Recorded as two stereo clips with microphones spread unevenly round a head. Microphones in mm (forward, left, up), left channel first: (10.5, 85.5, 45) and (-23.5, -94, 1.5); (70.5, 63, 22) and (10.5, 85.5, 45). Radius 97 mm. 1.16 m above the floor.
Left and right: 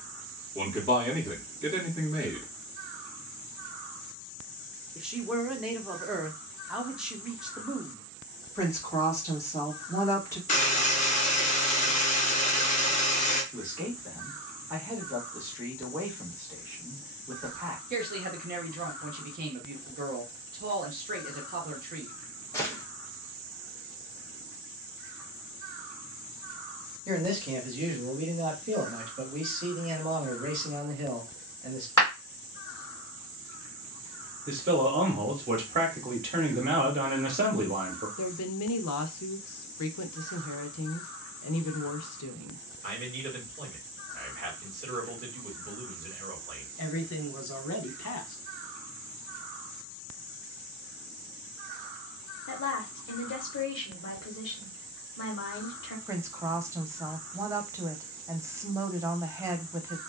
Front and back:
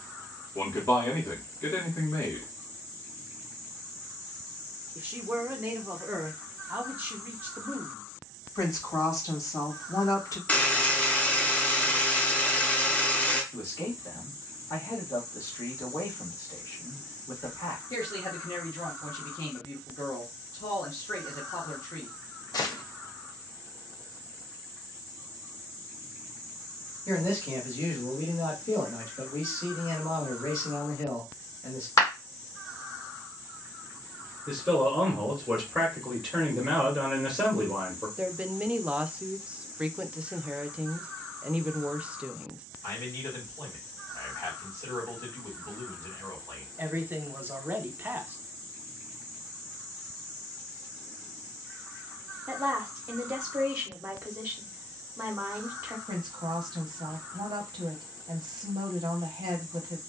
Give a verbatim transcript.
One could buy anything, get anything made. If she were a native of Earth, how would she reach the moon? Prince crossed himself, went up to... To escape them, I headed up the street away from the station with the pack. Scarcely had the canary drunk when she became a beautiful girl, tall and straight as a poplar tree. Here in this camp, as usual, we do not feel it much, but we see the anemometer racing on the hill, and this... This fellow Umholtz was practically turning them out on an assembly line for... There have been many lawsuits, frequent disinheritings, and even worse doings. I am in need of employment. I have had considerable to do with balloons and aeroplanes. Everything was already passed. At last, in the desperation of my position, my mind turned... Prince crossed himself, went up to it, and smote it on the head with his...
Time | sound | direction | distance
0.6 | a man speaking | 10° left | 1.7 m
5.0 | a man speaking | 135° right | 0.6 m
8.6 | a woman speaking | 5° left | 1.5 m
10.5 | a buzzer | 60° left | 0.8 m
13.5 | a man speaking | 25° right | 1.5 m
17.9 | a man speaking | 55° right | 0.8 m
22.5 | a gunshot | 5° left | 0.6 m
27.1 | a man speaking | 55° right | 1.9 m
32.0 | a clap | straight ahead | 1.9 m
34.5 | a man speaking | 100° right | 0.9 m
38.2 | a woman speaking | 85° left | 0.5 m
42.8 | a man speaking | 50° right | 1.8 m
46.8 | a man speaking | 95° left | 0.8 m
52.5 | a woman speaking | 85° left | 0.9 m
56.1 | a woman speaking | 175° right | 0.6 m